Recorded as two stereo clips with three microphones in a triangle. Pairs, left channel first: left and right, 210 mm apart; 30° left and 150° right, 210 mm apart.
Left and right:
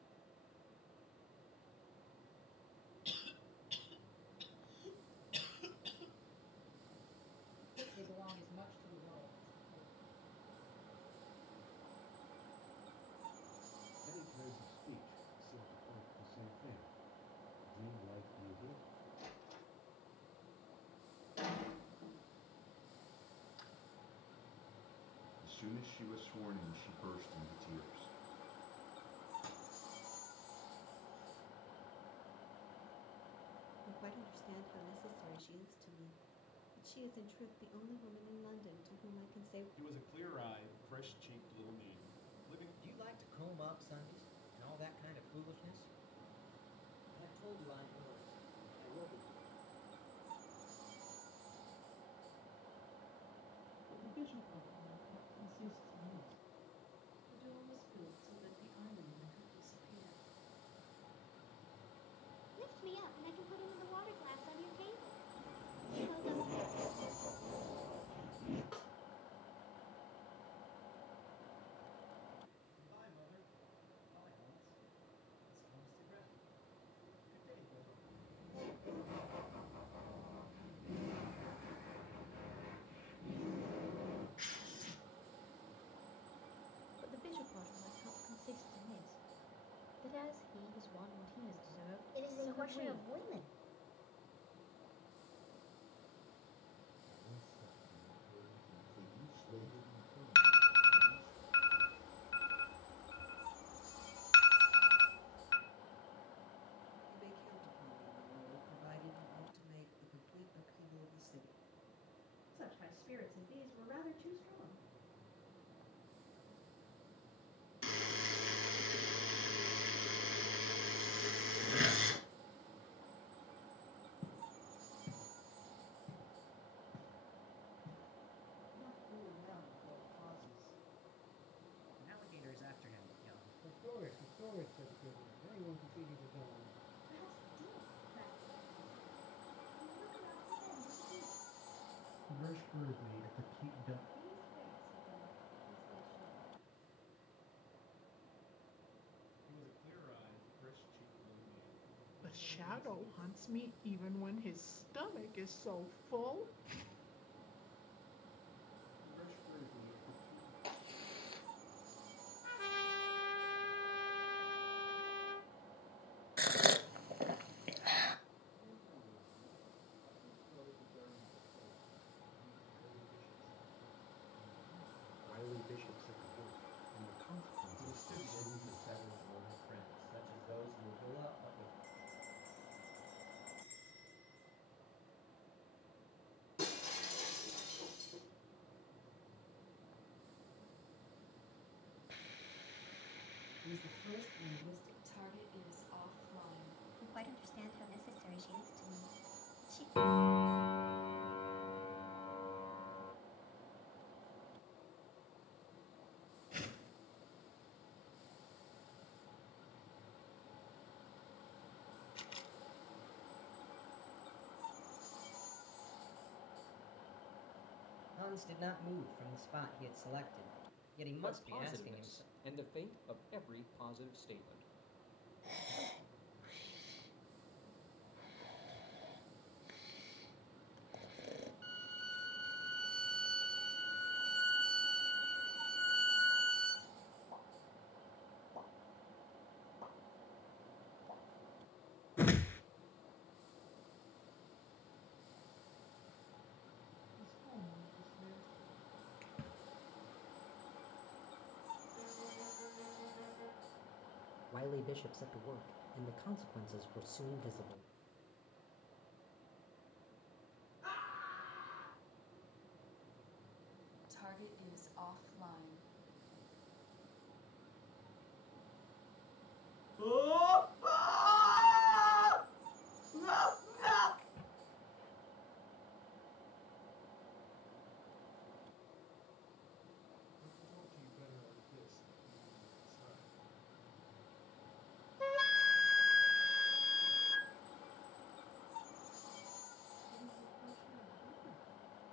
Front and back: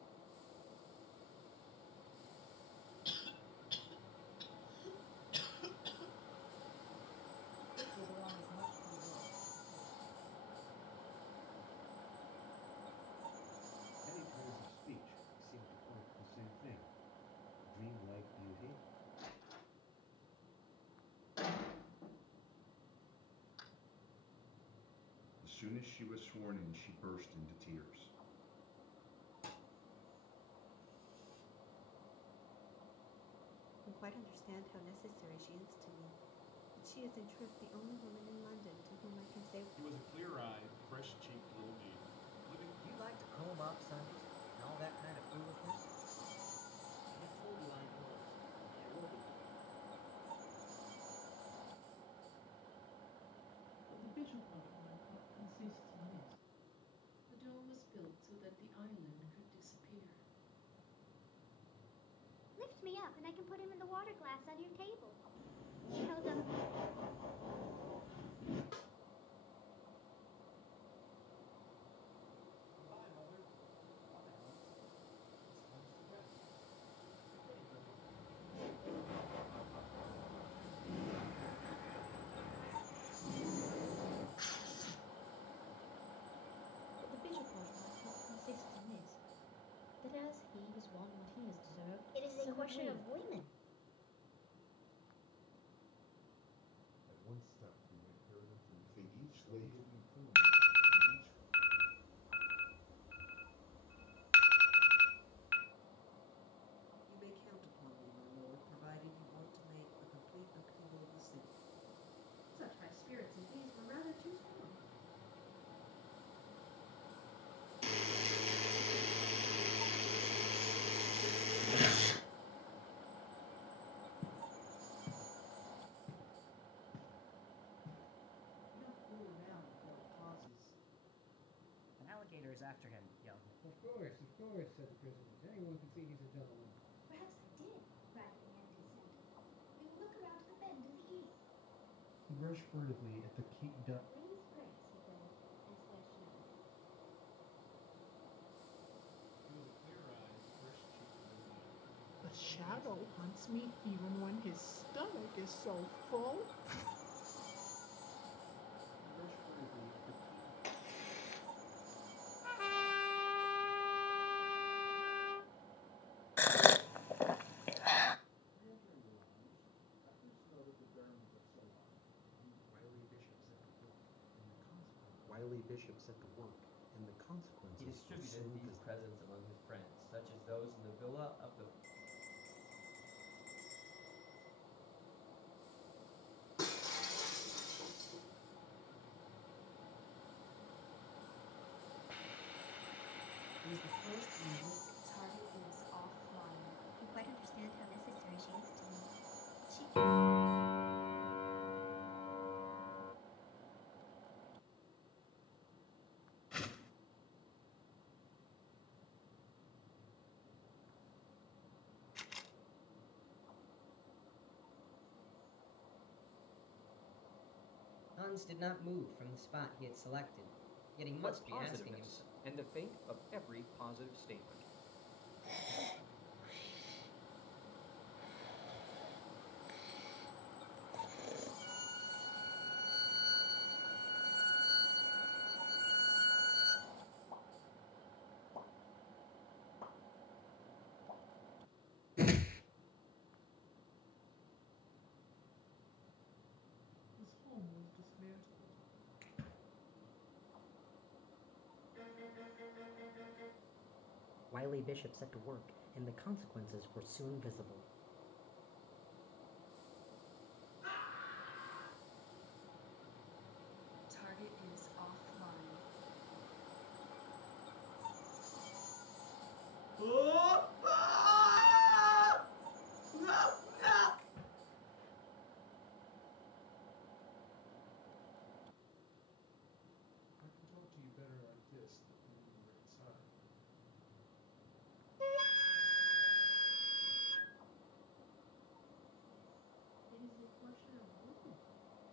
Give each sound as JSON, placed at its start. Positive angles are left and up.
{"t": 3.0, "sound": "a cough", "azimuth_deg": -35, "distance_m": 2.5}
{"t": 8.0, "sound": "a woman speaking", "azimuth_deg": -45, "distance_m": 7.0}
{"t": 14.0, "sound": "a man speaking", "azimuth_deg": -25, "distance_m": 6.5}
{"t": 19.2, "sound": "a door slam", "azimuth_deg": -40, "distance_m": 8.0}
{"t": 25.4, "sound": "a man speaking", "azimuth_deg": -155, "distance_m": 3.0}
{"t": 29.4, "sound": "a thud", "azimuth_deg": -105, "distance_m": 3.5}
{"t": 33.9, "sound": "a woman speaking", "azimuth_deg": 90, "distance_m": 1.2}
{"t": 39.8, "sound": "a man speaking", "azimuth_deg": 155, "distance_m": 2.0}
{"t": 42.8, "sound": "a man speaking", "azimuth_deg": -80, "distance_m": 1.9}
{"t": 47.1, "sound": "a man speaking", "azimuth_deg": -25, "distance_m": 7.5}
{"t": 53.9, "sound": "a woman speaking", "azimuth_deg": -15, "distance_m": 3.5}
{"t": 57.3, "sound": "a woman speaking", "azimuth_deg": -60, "distance_m": 6.5}
{"t": 62.6, "sound": "a woman speaking", "azimuth_deg": 105, "distance_m": 1.6}
{"t": 65.3, "sound": "laughter", "azimuth_deg": -40, "distance_m": 7.0}
{"t": 68.7, "sound": "a snare drum", "azimuth_deg": -5, "distance_m": 3.0}
{"t": 72.8, "sound": "a man speaking", "azimuth_deg": -90, "distance_m": 3.0}
{"t": 78.0, "sound": "laughter", "azimuth_deg": -50, "distance_m": 7.0}
{"t": 84.4, "sound": "tearing paper", "azimuth_deg": -40, "distance_m": 1.8}
{"t": 87.0, "sound": "a woman speaking", "azimuth_deg": 10, "distance_m": 1.6}
{"t": 92.1, "sound": "a woman speaking", "azimuth_deg": -20, "distance_m": 1.5}
{"t": 97.1, "sound": "a man speaking", "azimuth_deg": -85, "distance_m": 1.7}
{"t": 98.8, "sound": "a man speaking", "azimuth_deg": -20, "distance_m": 7.5}
{"t": 100.3, "sound": "an alarm", "azimuth_deg": 140, "distance_m": 1.3}
{"t": 107.1, "sound": "a woman speaking", "azimuth_deg": -125, "distance_m": 3.5}
{"t": 112.5, "sound": "a woman speaking", "azimuth_deg": -145, "distance_m": 3.5}
{"t": 117.8, "sound": "a buzzer", "azimuth_deg": -90, "distance_m": 1.9}
{"t": 124.2, "sound": "footsteps", "azimuth_deg": -35, "distance_m": 1.8}
{"t": 128.7, "sound": "a man speaking", "azimuth_deg": -20, "distance_m": 5.0}
{"t": 132.0, "sound": "a man speaking", "azimuth_deg": -75, "distance_m": 1.7}
{"t": 133.6, "sound": "a man speaking", "azimuth_deg": -5, "distance_m": 7.5}
{"t": 137.1, "sound": "a woman speaking", "azimuth_deg": -110, "distance_m": 2.5}
{"t": 142.3, "sound": "a man speaking", "azimuth_deg": -105, "distance_m": 1.8}
{"t": 144.1, "sound": "a woman speaking", "azimuth_deg": -40, "distance_m": 9.0}
{"t": 149.5, "sound": "a man speaking", "azimuth_deg": -110, "distance_m": 4.5}
{"t": 152.2, "sound": "a woman speaking", "azimuth_deg": 15, "distance_m": 1.1}
{"t": 156.7, "sound": "a whoosh", "azimuth_deg": -45, "distance_m": 0.6}
{"t": 159.0, "sound": "a man speaking", "azimuth_deg": -80, "distance_m": 5.0}
{"t": 160.6, "sound": "a crack", "azimuth_deg": -25, "distance_m": 2.0}
{"t": 162.4, "sound": "a trumpet", "azimuth_deg": -65, "distance_m": 1.5}
{"t": 166.4, "sound": "a gasp", "azimuth_deg": -50, "distance_m": 0.6}
{"t": 168.5, "sound": "a man speaking", "azimuth_deg": -25, "distance_m": 5.5}
{"t": 172.7, "sound": "a man speaking", "azimuth_deg": -60, "distance_m": 4.0}
{"t": 175.3, "sound": "a man speaking", "azimuth_deg": 165, "distance_m": 1.4}
{"t": 177.8, "sound": "a man speaking", "azimuth_deg": -60, "distance_m": 2.5}
{"t": 181.8, "sound": "a bell", "azimuth_deg": -10, "distance_m": 7.0}
{"t": 186.6, "sound": "breaking glass", "azimuth_deg": -45, "distance_m": 9.5}
{"t": 192.1, "sound": "a hiss", "azimuth_deg": -70, "distance_m": 1.0}
{"t": 193.6, "sound": "a woman speaking", "azimuth_deg": -60, "distance_m": 4.0}
{"t": 195.0, "sound": "a woman speaking", "azimuth_deg": -40, "distance_m": 3.5}
{"t": 197.0, "sound": "a woman speaking", "azimuth_deg": 0, "distance_m": 1.9}
{"t": 199.9, "sound": "a piano", "azimuth_deg": 60, "distance_m": 0.7}
{"t": 206.5, "sound": "a whoosh", "azimuth_deg": -55, "distance_m": 1.4}
{"t": 212.2, "sound": "a camera shutter", "azimuth_deg": 120, "distance_m": 0.9}
{"t": 218.2, "sound": "a man speaking", "azimuth_deg": -130, "distance_m": 1.7}
{"t": 221.2, "sound": "a man speaking", "azimuth_deg": 105, "distance_m": 1.2}
{"t": 225.4, "sound": "breathing", "azimuth_deg": -120, "distance_m": 0.9}
{"t": 231.6, "sound": "a violin", "azimuth_deg": -110, "distance_m": 1.3}
{"t": 237.3, "sound": "a pop", "azimuth_deg": -35, "distance_m": 7.0}
{"t": 242.2, "sound": "a whoosh", "azimuth_deg": 170, "distance_m": 0.8}
{"t": 247.2, "sound": "a woman speaking", "azimuth_deg": -155, "distance_m": 3.5}
{"t": 249.2, "sound": "a splash", "azimuth_deg": -135, "distance_m": 3.5}
{"t": 251.9, "sound": "a violin", "azimuth_deg": -155, "distance_m": 4.0}
{"t": 254.5, "sound": "a man speaking", "azimuth_deg": 135, "distance_m": 1.1}
{"t": 260.8, "sound": "a scream", "azimuth_deg": -10, "distance_m": 5.0}
{"t": 264.1, "sound": "a woman speaking", "azimuth_deg": -160, "distance_m": 2.5}
{"t": 270.0, "sound": "a scream", "azimuth_deg": 10, "distance_m": 3.0}
{"t": 274.2, "sound": "a splash", "azimuth_deg": -35, "distance_m": 8.5}
{"t": 280.4, "sound": "a man speaking", "azimuth_deg": -40, "distance_m": 7.5}
{"t": 285.2, "sound": "a flute", "azimuth_deg": -175, "distance_m": 0.7}
{"t": 290.1, "sound": "a woman speaking", "azimuth_deg": -140, "distance_m": 3.5}